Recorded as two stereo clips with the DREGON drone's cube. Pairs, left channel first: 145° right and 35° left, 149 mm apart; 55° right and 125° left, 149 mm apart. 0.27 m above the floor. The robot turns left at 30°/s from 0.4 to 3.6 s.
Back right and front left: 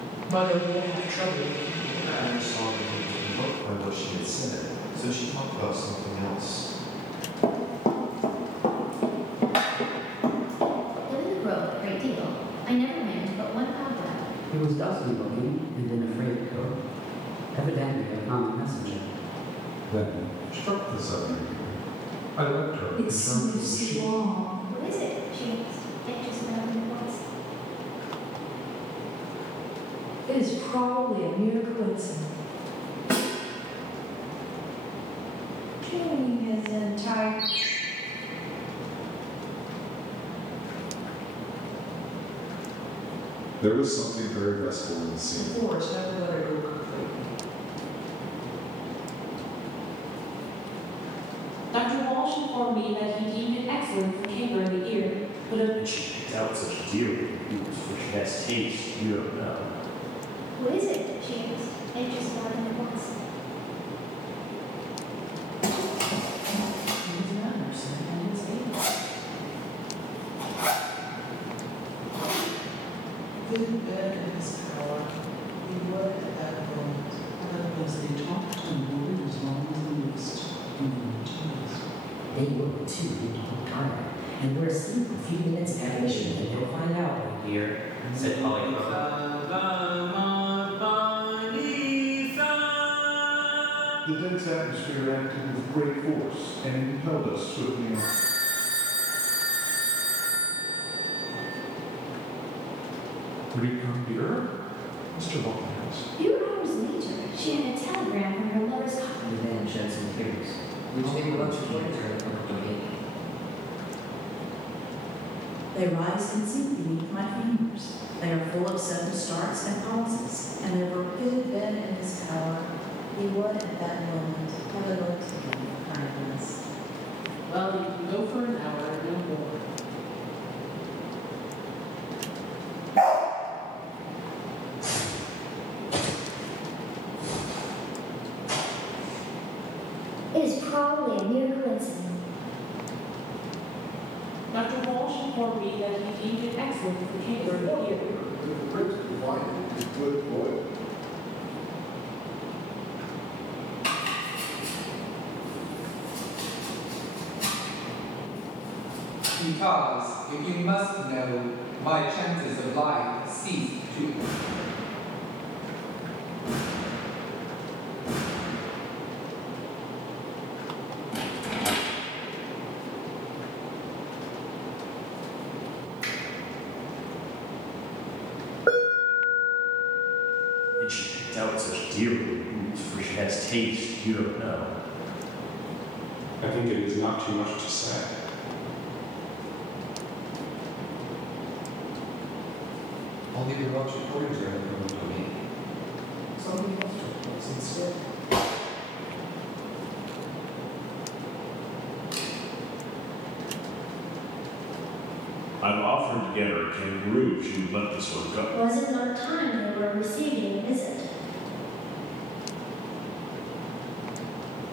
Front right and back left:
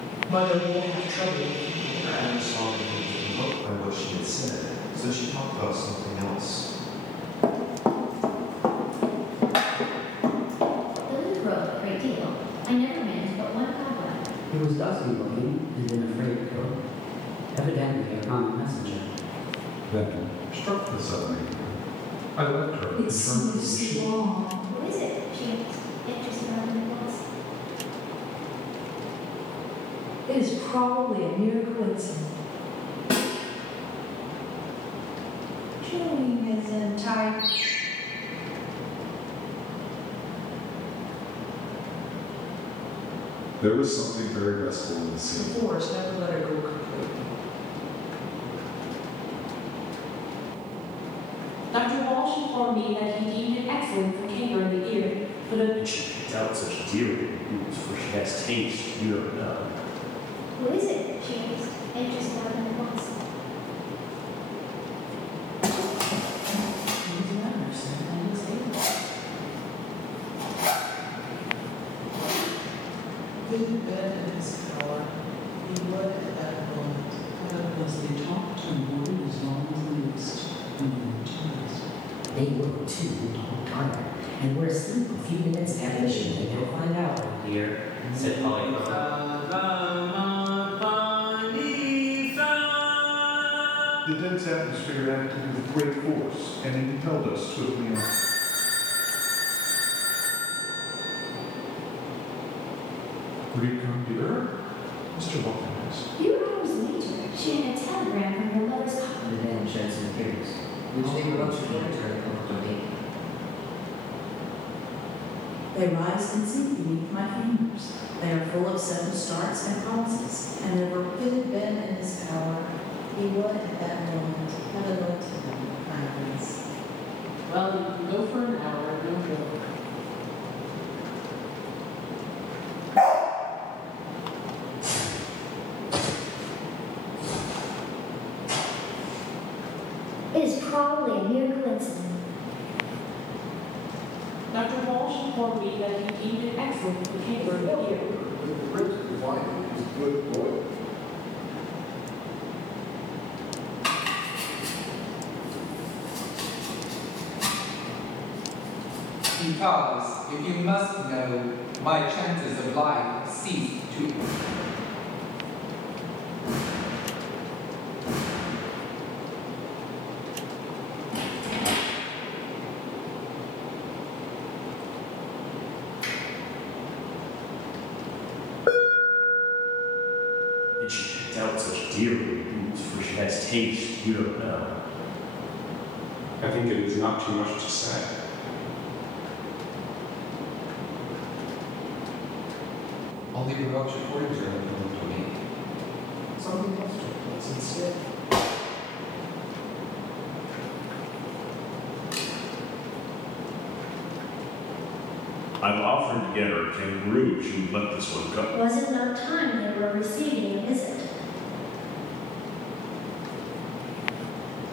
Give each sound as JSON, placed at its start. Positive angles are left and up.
{"t": 0.3, "sound": "a woman speaking", "azimuth_deg": 0, "distance_m": 1.1}
{"t": 1.8, "sound": "a man speaking", "azimuth_deg": -130, "distance_m": 1.9}
{"t": 7.4, "sound": "running footsteps", "azimuth_deg": 175, "distance_m": 0.6}
{"t": 11.1, "sound": "a woman speaking", "azimuth_deg": -55, "distance_m": 1.2}
{"t": 14.5, "sound": "a man speaking", "azimuth_deg": 60, "distance_m": 1.2}
{"t": 19.9, "sound": "a man speaking", "azimuth_deg": 55, "distance_m": 1.5}
{"t": 23.0, "sound": "a woman speaking", "azimuth_deg": 170, "distance_m": 1.8}
{"t": 24.7, "sound": "a woman speaking", "azimuth_deg": 135, "distance_m": 1.1}
{"t": 30.3, "sound": "a woman speaking", "azimuth_deg": -160, "distance_m": 1.4}
{"t": 33.1, "sound": "a snare drum", "azimuth_deg": -80, "distance_m": 0.9}
{"t": 35.8, "sound": "a woman speaking", "azimuth_deg": -165, "distance_m": 1.7}
{"t": 37.4, "sound": "a ringtone", "azimuth_deg": 115, "distance_m": 1.8}
{"t": 43.6, "sound": "a man speaking", "azimuth_deg": -10, "distance_m": 1.7}
{"t": 45.4, "sound": "a woman speaking", "azimuth_deg": -145, "distance_m": 1.1}
{"t": 51.7, "sound": "a woman speaking", "azimuth_deg": -100, "distance_m": 1.9}
{"t": 55.8, "sound": "a man speaking", "azimuth_deg": -150, "distance_m": 1.3}
{"t": 60.6, "sound": "a woman speaking", "azimuth_deg": -110, "distance_m": 1.7}
{"t": 65.6, "sound": "running footsteps", "azimuth_deg": -160, "distance_m": 0.8}
{"t": 67.0, "sound": "a woman speaking", "azimuth_deg": -80, "distance_m": 1.1}
{"t": 68.7, "sound": "a zipper", "azimuth_deg": -70, "distance_m": 0.6}
{"t": 73.4, "sound": "a woman speaking", "azimuth_deg": -100, "distance_m": 1.8}
{"t": 77.8, "sound": "a woman speaking", "azimuth_deg": 125, "distance_m": 1.6}
{"t": 82.3, "sound": "a man speaking", "azimuth_deg": -120, "distance_m": 1.1}
{"t": 85.6, "sound": "a man speaking", "azimuth_deg": 135, "distance_m": 2.0}
{"t": 88.0, "sound": "singing", "azimuth_deg": 75, "distance_m": 0.6}
{"t": 94.0, "sound": "a man speaking", "azimuth_deg": 30, "distance_m": 1.3}
{"t": 97.9, "sound": "a phone ringing", "azimuth_deg": -135, "distance_m": 1.1}
{"t": 103.5, "sound": "a man speaking", "azimuth_deg": 90, "distance_m": 1.2}
{"t": 106.2, "sound": "a woman speaking", "azimuth_deg": -40, "distance_m": 1.6}
{"t": 109.2, "sound": "a man speaking", "azimuth_deg": 155, "distance_m": 1.2}
{"t": 111.0, "sound": "a man speaking", "azimuth_deg": 155, "distance_m": 1.3}
{"t": 115.8, "sound": "a woman speaking", "azimuth_deg": -65, "distance_m": 1.0}
{"t": 121.1, "sound": "a woman speaking", "azimuth_deg": -90, "distance_m": 1.6}
{"t": 127.5, "sound": "a woman speaking", "azimuth_deg": 170, "distance_m": 1.7}
{"t": 133.0, "sound": "a dog barking", "azimuth_deg": -165, "distance_m": 1.1}
{"t": 134.8, "sound": "footsteps", "azimuth_deg": 150, "distance_m": 1.0}
{"t": 140.3, "sound": "a woman speaking", "azimuth_deg": 50, "distance_m": 1.0}
{"t": 144.5, "sound": "a woman speaking", "azimuth_deg": -90, "distance_m": 1.6}
{"t": 147.4, "sound": "a man speaking", "azimuth_deg": 175, "distance_m": 1.1}
{"t": 153.8, "sound": "chopping", "azimuth_deg": -150, "distance_m": 1.0}
{"t": 159.4, "sound": "a woman speaking", "azimuth_deg": -140, "distance_m": 1.7}
{"t": 164.2, "sound": "an explosion", "azimuth_deg": 135, "distance_m": 1.0}
{"t": 171.1, "sound": "a rattle", "azimuth_deg": 125, "distance_m": 0.6}
{"t": 176.0, "sound": "a finger snap", "azimuth_deg": -30, "distance_m": 0.9}
{"t": 178.7, "sound": "an alarm", "azimuth_deg": -95, "distance_m": 0.8}
{"t": 180.8, "sound": "a man speaking", "azimuth_deg": 135, "distance_m": 1.2}
{"t": 186.4, "sound": "a man speaking", "azimuth_deg": -170, "distance_m": 1.8}
{"t": 193.3, "sound": "a man speaking", "azimuth_deg": 45, "distance_m": 1.1}
{"t": 196.4, "sound": "a man speaking", "azimuth_deg": -170, "distance_m": 1.7}
{"t": 198.3, "sound": "a gunshot", "azimuth_deg": -145, "distance_m": 0.8}
{"t": 202.1, "sound": "a camera shutter", "azimuth_deg": 10, "distance_m": 0.6}
{"t": 205.6, "sound": "a man speaking", "azimuth_deg": 15, "distance_m": 1.1}
{"t": 208.5, "sound": "a woman speaking", "azimuth_deg": 140, "distance_m": 2.0}